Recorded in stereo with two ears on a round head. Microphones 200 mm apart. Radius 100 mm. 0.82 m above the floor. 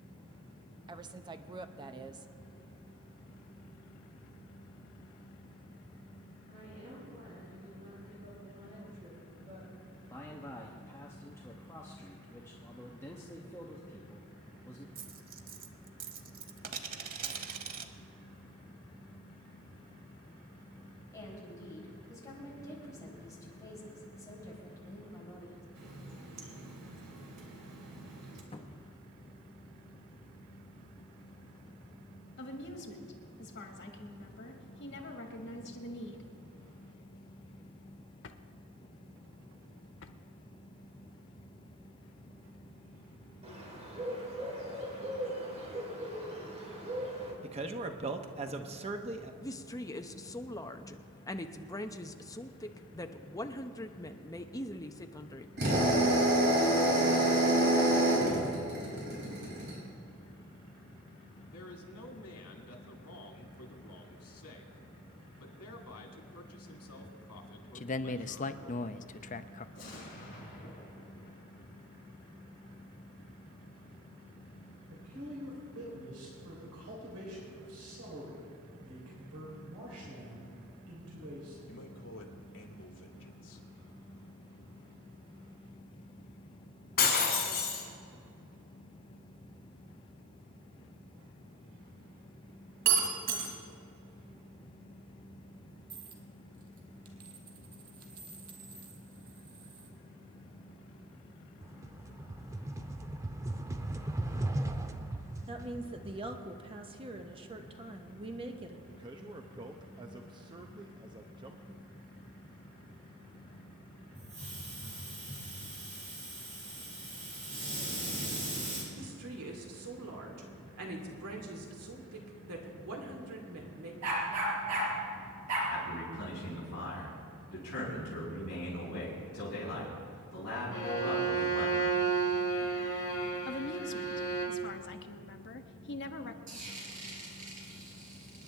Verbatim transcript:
Ever since I grew up, that is. By and by, he passed into a cross street, which, although densely filled with people, was... And indeed, his government did present these two phases, so different and harmonious. Of amusement, as far as I can remember, he never recognized the need. Because you are built as absurdly... This tree is so large, and its branches so thick that one hundred men may easily sit under it. There is no man doth a wrong for the wrong's sake, but thereby to purchase himself profit... She then made a slight noise to attract Carl. That means that the elk will pass here in a short time. We make it. Because you are built as absurdly as a jumpman. This tree is so large, and its branches so thick that one hundred men may... After replenishing the fire, determined to remain awake till daylight, the lad woke up with pleasure. Of amusement, as far as I can remember, he never rec-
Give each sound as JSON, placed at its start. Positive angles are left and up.
{"t": 0.9, "sound": "a woman speaking", "side_deg": -20, "distance_m": 0.6}
{"t": 6.5, "sound": "a woman speaking", "side_deg": -40, "distance_m": 4.5}
{"t": 10.1, "sound": "a man speaking", "side_deg": 10, "distance_m": 1.1}
{"t": 14.9, "sound": "a dropped coin", "side_deg": -40, "distance_m": 0.9}
{"t": 21.1, "sound": "a woman speaking", "side_deg": 15, "distance_m": 4.0}
{"t": 25.8, "sound": "a running tap", "side_deg": -85, "distance_m": 2.5}
{"t": 28.5, "sound": "a cupboard door", "side_deg": 25, "distance_m": 0.7}
{"t": 32.4, "sound": "a woman speaking", "side_deg": 55, "distance_m": 1.7}
{"t": 38.2, "sound": "a drawer", "side_deg": 55, "distance_m": 0.7}
{"t": 43.4, "sound": "a bird", "side_deg": -30, "distance_m": 3.5}
{"t": 47.4, "sound": "a man speaking", "side_deg": -30, "distance_m": 1.0}
{"t": 49.4, "sound": "a woman speaking", "side_deg": 15, "distance_m": 0.6}
{"t": 55.6, "sound": "a drill", "side_deg": -55, "distance_m": 5.5}
{"t": 61.5, "sound": "a man speaking", "side_deg": 70, "distance_m": 2.0}
{"t": 67.8, "sound": "a man speaking", "side_deg": 35, "distance_m": 0.5}
{"t": 69.8, "sound": "an explosion", "side_deg": 40, "distance_m": 6.0}
{"t": 74.9, "sound": "a man speaking", "side_deg": -75, "distance_m": 3.5}
{"t": 81.7, "sound": "a man speaking", "side_deg": 65, "distance_m": 2.5}
{"t": 87.0, "sound": "breaking glass", "side_deg": 45, "distance_m": 3.0}
{"t": 92.8, "sound": "breaking glass", "side_deg": -40, "distance_m": 3.5}
{"t": 95.9, "sound": "a dropped coin", "side_deg": -70, "distance_m": 2.5}
{"t": 101.6, "sound": "a rattle", "side_deg": -15, "distance_m": 0.7}
{"t": 105.5, "sound": "a woman speaking", "side_deg": -25, "distance_m": 0.9}
{"t": 108.9, "sound": "a man speaking", "side_deg": -20, "distance_m": 0.7}
{"t": 114.2, "sound": "a hiss", "side_deg": -35, "distance_m": 6.5}
{"t": 118.9, "sound": "a woman speaking", "side_deg": -75, "distance_m": 2.5}
{"t": 124.0, "sound": "a dog barking", "side_deg": -80, "distance_m": 4.5}
{"t": 125.7, "sound": "a man speaking", "side_deg": 50, "distance_m": 5.0}
{"t": 130.7, "sound": "a violin", "side_deg": 15, "distance_m": 3.0}
{"t": 133.4, "sound": "a woman speaking", "side_deg": 55, "distance_m": 1.1}
{"t": 136.5, "sound": "frying", "side_deg": -35, "distance_m": 4.5}